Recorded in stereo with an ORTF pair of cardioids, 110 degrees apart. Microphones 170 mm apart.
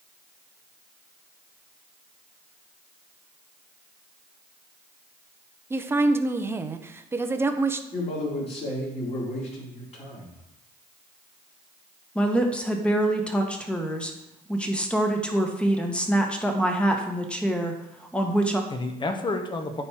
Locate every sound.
5.7 s a woman speaking: 15° right, 0.8 m
7.9 s a man speaking: 40° left, 4.5 m
12.2 s a woman speaking: 5° left, 1.5 m
18.7 s a man speaking: 30° left, 1.2 m